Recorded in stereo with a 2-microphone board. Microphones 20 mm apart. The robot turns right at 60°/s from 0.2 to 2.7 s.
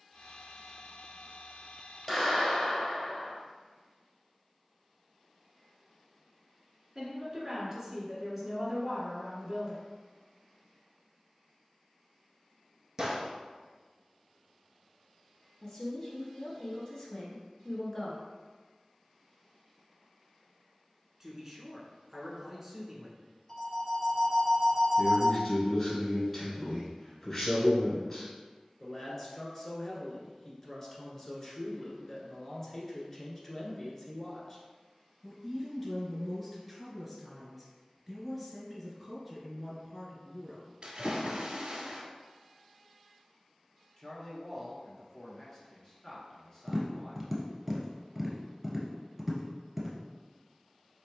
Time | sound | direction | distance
2.1 | a clap | 5° left | 1.8 m
7.0 | a woman speaking | centre (ahead or behind) | 1.9 m
13.0 | a gunshot | 20° right (ahead or behind) | 0.8 m
15.6 | a woman speaking | 30° left (ahead or behind) | 1.4 m
21.2 | a man speaking | 20° right (ahead or behind) | 1.0 m
23.5 | a phone ringing | 25° left (ahead or behind) | 1.9 m
25.0 | a man speaking | 10° left (ahead or behind) | 1.4 m
28.8 | a man speaking | 25° left (ahead or behind) | 1.3 m
35.2 | a woman speaking | 5° left (ahead or behind) | 1.6 m
40.8 | a splash | 50° right (ahead or behind) | 1.3 m
44.0 | a man speaking | 30° left (ahead or behind) | 1.5 m
46.7 | tapping | 10° right (ahead or behind) | 1.2 m